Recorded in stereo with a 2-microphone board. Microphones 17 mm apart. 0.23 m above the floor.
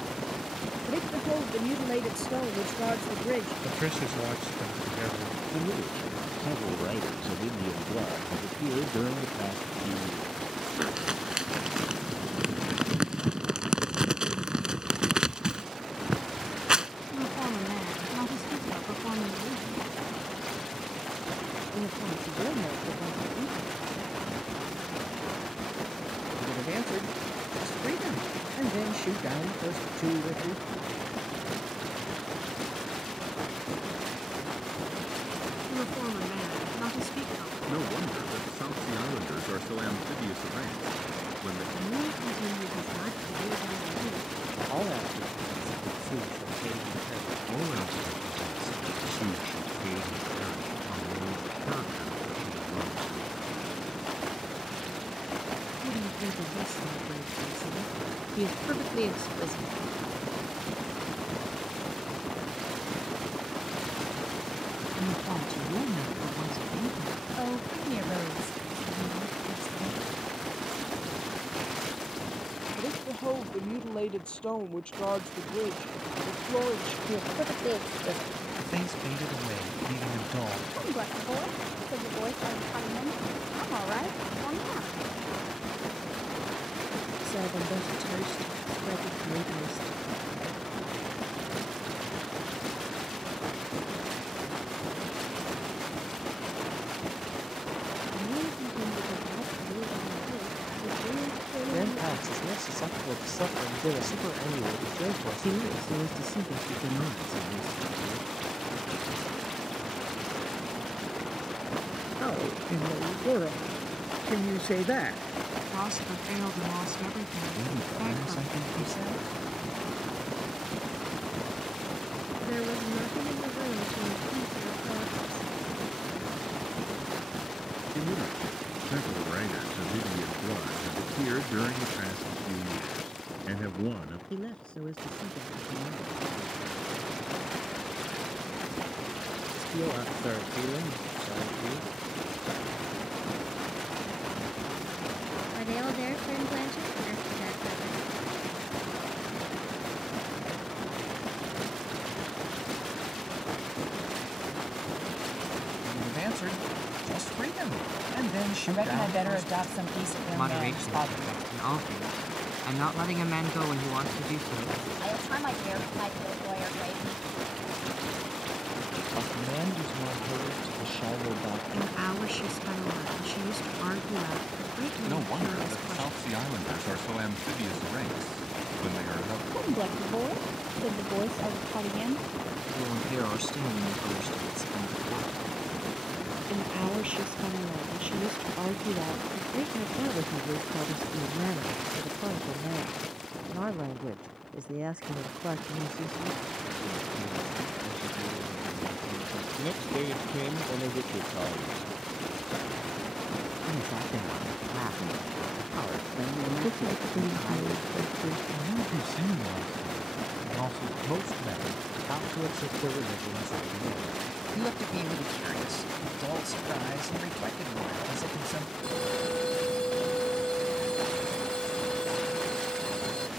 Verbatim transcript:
Click to hold the mutilated skull which guards the bridge. Patricius watched them together. The literature, several writers of Indian blood have appeared during the past few years. A former man, not a speaker performing illusion. In a former civilian performing illusion. He would have answered, just free them, and then shoot down the first two or three. A former man, not to speak of. No wonder that the South Sea Islanders are so amphibious a race. When the community continues his not to do it, all aspects of food shall fade and perish. All aspects of food shall fade and perish on the old character that she loves. What do you think of this celebration, Jason? He is perfectly exquisite. Oh, bring me a rose. Click to hold the mutilated stone which guards the bridge. The flourish feel perfectly exquisite. The face faded away, leaving a dull. I'm black boy, said the voice out of Honeyman. I'm all right. Warm up. Seven those toast, spread the greatest. Susceptible to suffering within a superannuated field force. He lives so as to see that he cannot see this. How in the world can you say that? The philosopher failed and lost everything. Thanks, I think you said. There was nothing in the room to repeat their thoughts. In literature, several writers of Indian blood have appeared during the past few years and have won a... He left so as to see that he knew. Steal a third feeling, sorry for you. Are they all there, Sir Blanchett? Asked Jack Feather. You have answered, just free them. And then shoot I reckon I better adopt some decent young moderation man. Moderation in all things, and not letting a man go when he wants to do so. I'll try my hair with my little lawyer Grady. A command was more heard to the shallow dock. In hours she spent alone, and she used to argue out a great many. No wonder that the South Sea Islanders are so amphibious a race when they are up. Come, Blacky boy, said the voice of the Cardigan. You won't hear or stand in the first states and the water. In hours she spent alone, and she used to argue out a great majority of these called us the Atlantic, or the Particle Man. In our language, is the asking of a question in C C. Next day it came on a richer times. He sat down, laughing. Our friend looked like the highway picture. I know you've seen last night. And also, most men out to accept their religions as they know. He looked at me really curious, with dull surprise, and reflected a while, as if in some...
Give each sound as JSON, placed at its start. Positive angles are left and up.
{"t": 0.9, "sound": "a woman speaking", "side_deg": 15}
{"t": 3.6, "sound": "a man speaking", "side_deg": -45}
{"t": 5.5, "sound": "a man speaking", "side_deg": 80}
{"t": 10.8, "sound": "crumpling", "side_deg": -50}
{"t": 17.1, "sound": "a woman speaking", "side_deg": -30}
{"t": 21.7, "sound": "a woman speaking", "side_deg": -25}
{"t": 26.4, "sound": "a man speaking", "side_deg": -30}
{"t": 35.7, "sound": "a woman speaking", "side_deg": -5}
{"t": 37.7, "sound": "a man speaking", "side_deg": -45}
{"t": 41.7, "sound": "a woman speaking", "side_deg": 55}
{"t": 44.7, "sound": "a man speaking", "side_deg": -40}
{"t": 47.5, "sound": "a man speaking", "side_deg": -25}
{"t": 55.8, "sound": "a woman speaking", "side_deg": 20}
{"t": 58.4, "sound": "a woman speaking", "side_deg": 50}
{"t": 65.0, "sound": "a woman speaking", "side_deg": 45}
{"t": 67.4, "sound": "a woman speaking", "side_deg": 25}
{"t": 72.8, "sound": "a woman speaking", "side_deg": 55}
{"t": 77.1, "sound": "a woman speaking", "side_deg": -50}
{"t": 78.6, "sound": "a man speaking", "side_deg": 5}
{"t": 80.7, "sound": "a woman speaking", "side_deg": 10}
{"t": 87.2, "sound": "a woman speaking", "side_deg": -10}
{"t": 98.1, "sound": "a woman speaking", "side_deg": -75}
{"t": 101.7, "sound": "a man speaking", "side_deg": 10}
{"t": 105.4, "sound": "a man speaking", "side_deg": 30}
{"t": 112.2, "sound": "a man speaking", "side_deg": 55}
{"t": 115.7, "sound": "a woman speaking", "side_deg": -55}
{"t": 117.5, "sound": "a woman speaking", "side_deg": 0}
{"t": 122.4, "sound": "a woman speaking", "side_deg": 65}
{"t": 127.9, "sound": "a man speaking", "side_deg": 65}
{"t": 134.3, "sound": "a man speaking", "side_deg": 65}
{"t": 139.6, "sound": "a man speaking", "side_deg": -30}
{"t": 145.6, "sound": "a woman speaking", "side_deg": 65}
{"t": 155.8, "sound": "a man speaking", "side_deg": -5}
{"t": 158.7, "sound": "a woman speaking", "side_deg": -30}
{"t": 160.3, "sound": "a man speaking", "side_deg": 20}
{"t": 165.0, "sound": "a woman speaking", "side_deg": 20}
{"t": 169.2, "sound": "a man speaking", "side_deg": 30}
{"t": 171.7, "sound": "a woman speaking", "side_deg": 10}
{"t": 175.1, "sound": "a man speaking", "side_deg": -20}
{"t": 179.5, "sound": "a woman speaking", "side_deg": -5}
{"t": 182.7, "sound": "a man speaking", "side_deg": 20}
{"t": 186.5, "sound": "a woman speaking", "side_deg": -75}
{"t": 190.0, "sound": "a woman speaking", "side_deg": -65}
{"t": 195.7, "sound": "a man speaking", "side_deg": 50}
{"t": 199.6, "sound": "a man speaking", "side_deg": 30}
{"t": 203.7, "sound": "a man speaking", "side_deg": -80}
{"t": 206.6, "sound": "a woman speaking", "side_deg": 60}
{"t": 208.5, "sound": "a man speaking", "side_deg": 10}
{"t": 211.0, "sound": "a man speaking", "side_deg": -30}
{"t": 214.6, "sound": "a man speaking", "side_deg": -5}
{"t": 218.8, "sound": "an alarm", "side_deg": 50}